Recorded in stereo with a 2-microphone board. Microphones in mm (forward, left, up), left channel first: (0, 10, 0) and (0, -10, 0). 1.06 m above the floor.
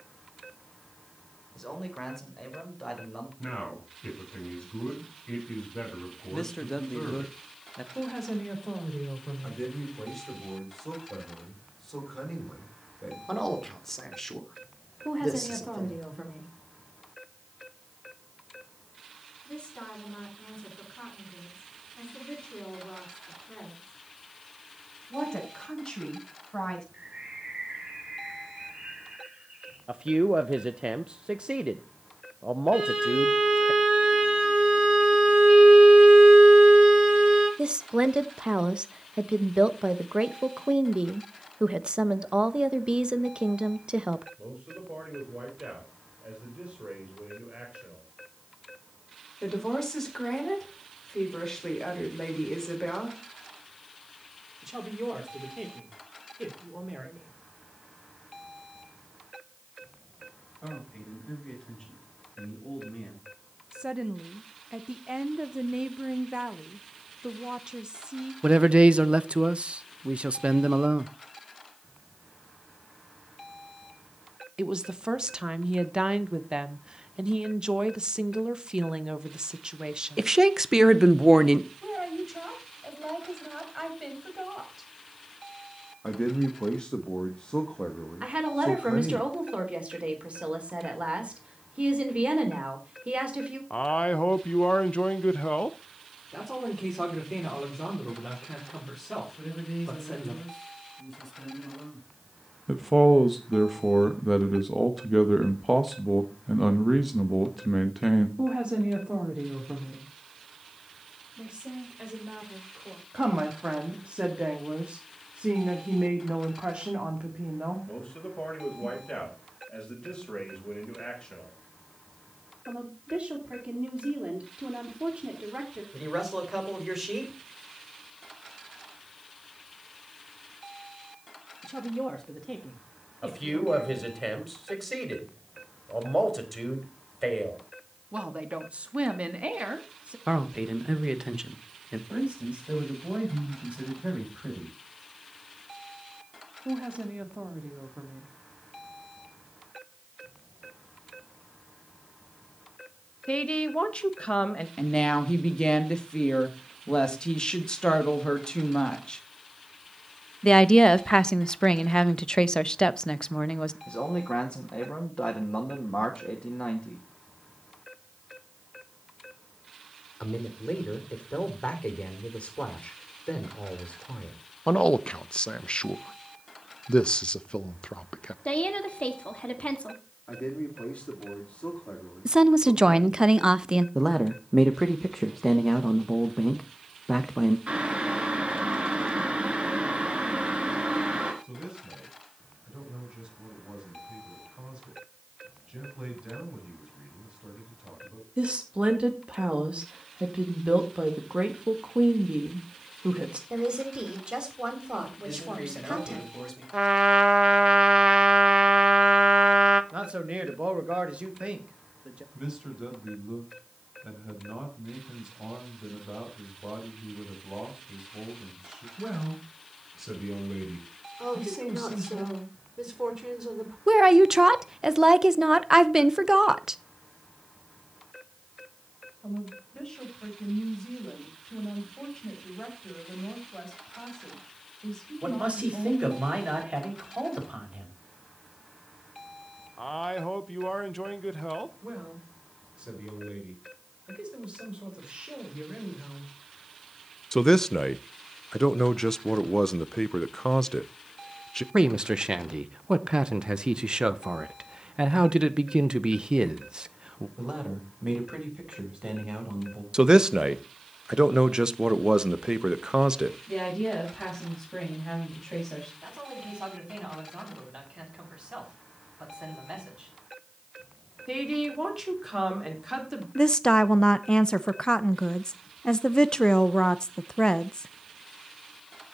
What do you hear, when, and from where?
1.6 s a man speaking: 25° left (ahead or behind), 4 m; by 3.3 s 20° left (ahead or behind), 5 m
3.4 s a man speaking: 55° left (ahead or behind), 7 m
6.3 s a man speaking: 25° left (ahead or behind), 1.3 m
8.0 s a woman speaking: 5° left (ahead or behind), 4 m
9.4 s a man speaking: 10° left (ahead or behind), 6.5 m
13.3 s a man speaking: 20° left (ahead or behind), 2.5 m
15.1 s a woman speaking: 5° left (ahead or behind), 3 m
19.4 s a woman speaking: 50° left (ahead or behind), 8 m
25.1 s a woman speaking: 35° left (ahead or behind), 7.5 m
26.9 s a bird: 80° right, 5 m
29.9 s a man speaking: 50° right (ahead or behind), 0.7 m
32.7 s a violin: 65° right (ahead or behind), 4.5 m
37.6 s a woman speaking: 50° right (ahead or behind), 0.9 m
44.4 s a man speaking: 80° right, 4 m
49.4 s a woman speaking: 20° left (ahead or behind), 5 m
54.6 s a woman speaking: 20° right (ahead or behind), 3.5 m
60.6 s a man speaking: 20° left (ahead or behind), 7 m
63.7 s a woman speaking: 45° right (ahead or behind), 0.8 m
68.4 s a man speaking: 70° right (ahead or behind), 0.6 m
74.6 s a woman speaking: 45° right (ahead or behind), 1.0 m
80.2 s a woman speaking: 30° right (ahead or behind), 0.8 m
81.8 s a woman speaking: 10° right (ahead or behind), 5 m
86.0 s a man speaking: 45° left (ahead or behind), 1.3 m
88.2 s a woman speaking: 70° right (ahead or behind), 3 m
93.7 s a man speaking: 65° left (ahead or behind), 0.6 m
96.3 s a man speaking: 20° right (ahead or behind), 4 m
99.4 s a man speaking: 10° left (ahead or behind), 7.5 m
102.7 s a man speaking: 5° right (ahead or behind), 1.1 m
108.4 s a woman speaking: 55° right (ahead or behind), 2.5 m
111.4 s a woman speaking: 60° right (ahead or behind), 5 m
113.1 s a woman speaking: 60° right (ahead or behind), 2 m
117.9 s a man speaking: 40° left (ahead or behind), 7.5 m
122.7 s a woman speaking: 70° right (ahead or behind), 3.5 m
125.9 s a man speaking: 10° right (ahead or behind), 4.5 m
131.6 s a woman speaking: 15° left (ahead or behind), 1.9 m
133.2 s a man speaking: centre (ahead or behind), 4 m
138.1 s a woman speaking: 80° right, 1.8 m
140.3 s a man speaking: 35° right (ahead or behind), 1.4 m
142.1 s a man speaking: 70° right (ahead or behind), 6 m
146.7 s a woman speaking: 75° right (ahead or behind), 2.0 m
153.3 s a woman speaking: 60° left (ahead or behind), 1.6 m
154.8 s a woman speaking: 45° left (ahead or behind), 2.0 m
160.4 s a woman speaking: 35° left (ahead or behind), 0.7 m
163.9 s a man speaking: 55° left (ahead or behind), 2 m
170.2 s a man speaking: 80° left, 3 m
174.7 s a man speaking: 55° left (ahead or behind), 0.6 m
178.4 s a woman speaking: 80° left, 2.0 m
180.3 s a man speaking: 75° left (ahead or behind), 3 m
182.2 s a woman speaking: 40° right (ahead or behind), 0.7 m
183.9 s a man speaking: centre (ahead or behind), 0.9 m
187.7 s boiling: 70° right (ahead or behind), 2.5 m
191.4 s a man speaking: 45° right (ahead or behind), 7 m
198.4 s a woman speaking: 65° right (ahead or behind), 2 m
203.5 s a woman speaking: 45° right (ahead or behind), 3.5 m
205.2 s a man speaking: 10° left (ahead or behind), 6 m
206.7 s a trumpet: 40° right (ahead or behind), 0.9 m
209.9 s a man speaking: 70° right (ahead or behind), 1.9 m
212.3 s a man speaking: 40° right (ahead or behind), 5 m
219.0 s a man speaking: 10° right (ahead or behind), 6 m
221.2 s a woman speaking: 25° right (ahead or behind), 4 m
223.9 s a woman speaking: 25° right (ahead or behind), 0.7 m
229.2 s a woman speaking: 30° left (ahead or behind), 5 m
235.2 s a man speaking: 85° right, 4.5 m
239.8 s a man speaking: 5° left (ahead or behind), 1.1 m
241.8 s a man speaking: 55° right (ahead or behind), 4 m
247.3 s a man speaking: 20° left (ahead or behind), 0.5 m
251.7 s a man speaking: 45° right (ahead or behind), 0.9 m
257.4 s a man speaking: 55° right (ahead or behind), 4.5 m
259.9 s a man speaking: 40° right (ahead or behind), 0.8 m
263.5 s a woman speaking: 10° left (ahead or behind), 5.5 m
266.0 s a man speaking: 55° right (ahead or behind), 7 m
271.3 s a woman speaking: 20° right (ahead or behind), 3.5 m
273.4 s a woman speaking: 35° left (ahead or behind), 0.7 m